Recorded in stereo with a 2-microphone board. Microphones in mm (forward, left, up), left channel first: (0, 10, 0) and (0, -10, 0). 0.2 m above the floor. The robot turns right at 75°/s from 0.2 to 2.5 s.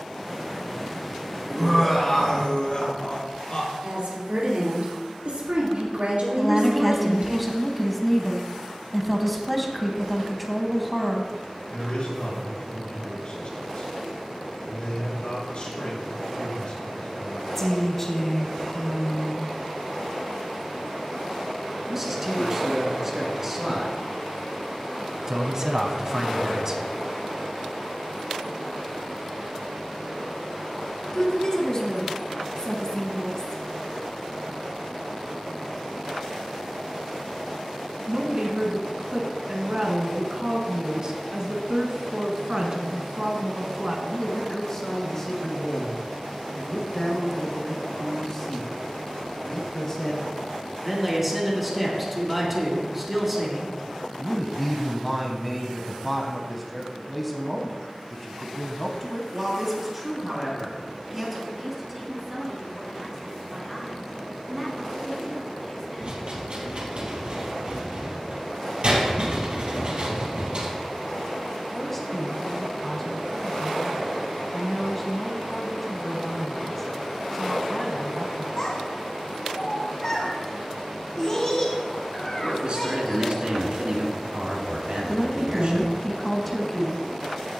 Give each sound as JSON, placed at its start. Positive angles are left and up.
{"t": 1.5, "sound": "laughter", "azimuth_deg": -20, "distance_m": 2.5}
{"t": 3.8, "sound": "a woman speaking", "side_deg": -70, "distance_m": 3.5}
{"t": 6.4, "sound": "a woman speaking", "side_deg": 0, "distance_m": 1.3}
{"t": 11.7, "sound": "a man speaking", "side_deg": 55, "distance_m": 4.0}
{"t": 17.6, "sound": "a woman speaking", "side_deg": 20, "distance_m": 1.1}
{"t": 21.9, "sound": "a man speaking", "side_deg": -15, "distance_m": 2.0}
{"t": 25.3, "sound": "a man speaking", "side_deg": -25, "distance_m": 1.1}
{"t": 31.1, "sound": "a woman speaking", "side_deg": 35, "distance_m": 1.8}
{"t": 38.1, "sound": "a woman speaking", "side_deg": -35, "distance_m": 1.8}
{"t": 44.1, "sound": "a man speaking", "side_deg": 25, "distance_m": 2.0}
{"t": 50.8, "sound": "a man speaking", "side_deg": -10, "distance_m": 2.5}
{"t": 54.2, "sound": "a man speaking", "side_deg": 0, "distance_m": 1.0}
{"t": 59.3, "sound": "a woman speaking", "side_deg": -10, "distance_m": 3.0}
{"t": 61.5, "sound": "a woman speaking", "side_deg": -15, "distance_m": 2.5}
{"t": 66.0, "sound": "a rattle", "side_deg": -50, "distance_m": 3.0}
{"t": 71.7, "sound": "a woman speaking", "side_deg": 10, "distance_m": 1.2}
{"t": 78.6, "sound": "a child speaking", "side_deg": 30, "distance_m": 1.4}
{"t": 82.4, "sound": "a man speaking", "side_deg": -55, "distance_m": 2.5}
{"t": 85.1, "sound": "a woman speaking", "side_deg": 10, "distance_m": 1.6}